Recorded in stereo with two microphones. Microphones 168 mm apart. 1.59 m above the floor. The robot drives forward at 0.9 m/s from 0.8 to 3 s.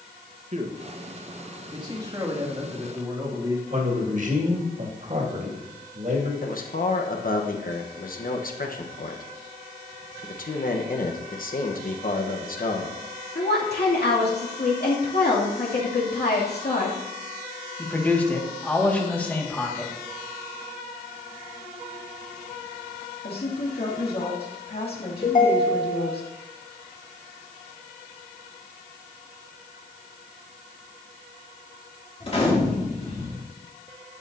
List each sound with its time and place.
0.5 s a man speaking: 45° right (ahead or behind), 1.2 m; by 3.6 s 15° right (ahead or behind), 3 m
3.7 s a man speaking: 50° right (ahead or behind), 2 m
6.4 s a man speaking: 55° left (ahead or behind), 1.0 m
13.3 s a woman speaking: 75° left (ahead or behind), 2.5 m
17.8 s a man speaking: 10° left (ahead or behind), 1.9 m
23.2 s a woman speaking: 65° left (ahead or behind), 2.5 m
25.2 s a ringtone: 50° left (ahead or behind), 1.7 m
32.2 s a gunshot: 35° left (ahead or behind), 2.5 m